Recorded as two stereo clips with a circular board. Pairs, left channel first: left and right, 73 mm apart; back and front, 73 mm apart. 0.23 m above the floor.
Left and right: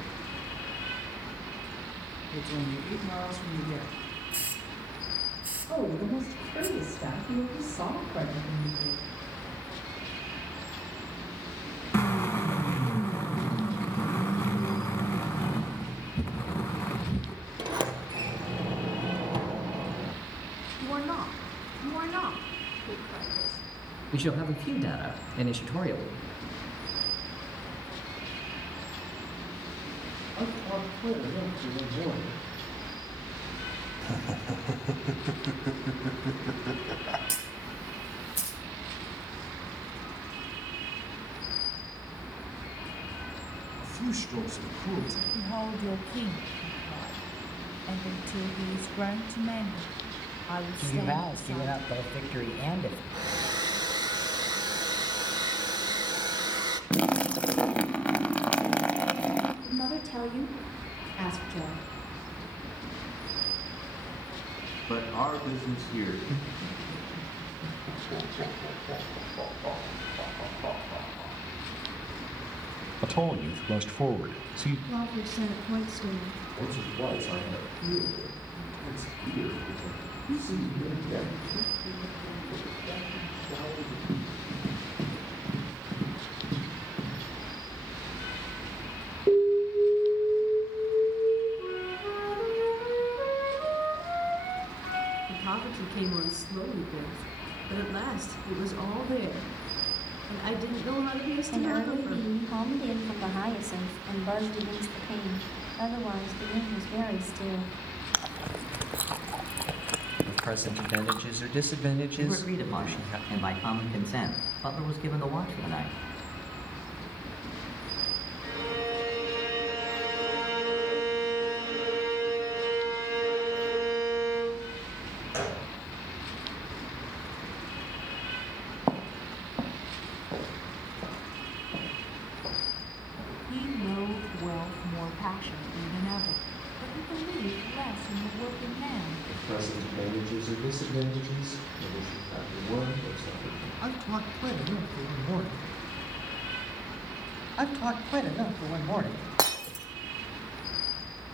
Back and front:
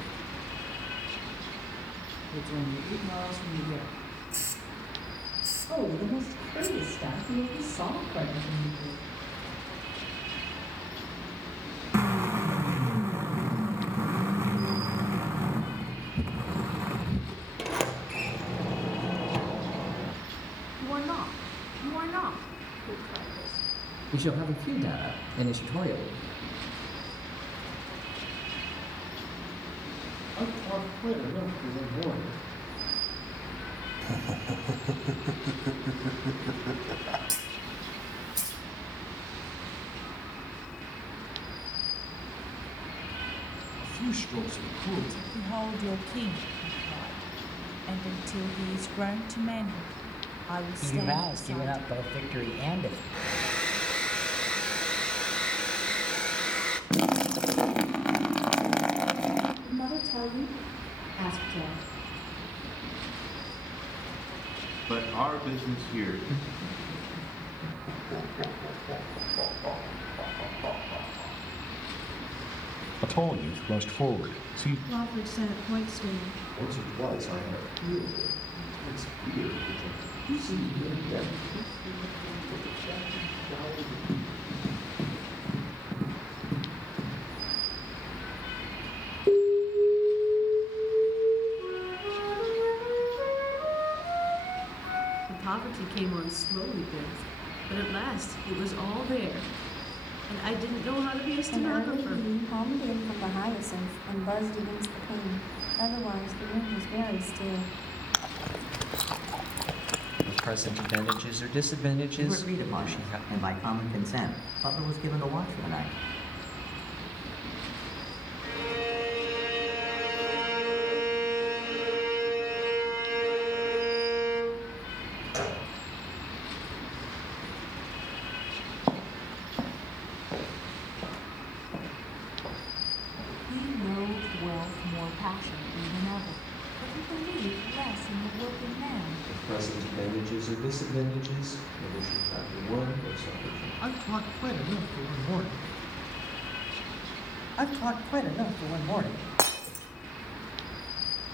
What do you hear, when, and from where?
2.3 s a woman speaking: straight ahead, 3.5 m
4.3 s a hiss: 30° right, 1.5 m
5.7 s a woman speaking: 50° right, 6 m
11.9 s a drill: 40° left, 1.9 m
17.6 s a sliding door: 90° right, 1.9 m
20.8 s a woman speaking: 50° right, 2.5 m
24.1 s a man speaking: 10° left, 2.5 m
30.4 s a man speaking: 100° right, 5.5 m
34.0 s laughter: 15° right, 1.2 m
37.3 s a camera shutter: 25° right, 9 m
43.8 s a man speaking: 110° right, 2 m
45.3 s a woman speaking: 90° left, 1.0 m
50.8 s a man speaking: 60° left, 1.0 m
53.1 s a hair dryer: 105° right, 1.3 m
56.9 s a splash: 125° left, 0.6 m
59.6 s a woman speaking: 5° left, 4.5 m
64.9 s a man speaking: 70° left, 1.5 m
66.3 s laughter: 60° right, 3 m
73.0 s a man speaking: 140° right, 1.0 m
74.9 s a woman speaking: 95° right, 2.5 m
76.6 s a man speaking: 30° right, 6.5 m
80.3 s a man speaking: 15° right, 8 m
84.0 s tapping: 85° right, 4.5 m
89.3 s an alarm: 35° right, 4 m
91.6 s a flute: 10° right, 6.5 m
95.3 s a woman speaking: 85° right, 2 m
101.5 s a woman speaking: 165° right, 1.5 m
108.1 s chewing: 120° right, 0.6 m
110.3 s a man speaking: 50° right, 1.3 m
112.2 s a man speaking: 30° left, 2.5 m
118.4 s a violin: 55° right, 4.5 m
125.3 s a gunshot: 30° right, 5.5 m
128.9 s footsteps: 40° right, 1.0 m; by 133.9 s 100° right, 4 m
133.5 s a woman speaking: 30° left, 1.6 m
139.3 s a man speaking: 80° right, 5 m
143.8 s a man speaking: 105° right, 1.8 m
147.6 s a man speaking: 160° right, 1.7 m
149.4 s breaking glass: 55° right, 2.5 m